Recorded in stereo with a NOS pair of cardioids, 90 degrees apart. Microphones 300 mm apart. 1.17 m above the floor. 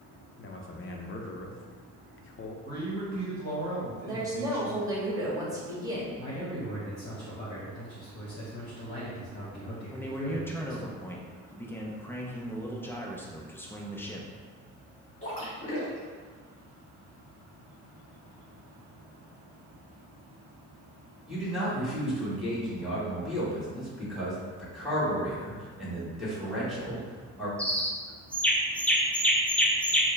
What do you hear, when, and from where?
0.4 s a man speaking: 45° left, 0.6 m
2.6 s a man speaking: 35° left, 1.3 m
4.0 s a woman speaking: 10° right, 1.5 m
6.2 s a man speaking: 35° left, 1.4 m
9.9 s a man speaking: 5° left, 0.5 m
15.2 s a splash: 25° left, 1.8 m
21.3 s a man speaking: straight ahead, 1.8 m
27.6 s a bird: 5° left, 0.5 m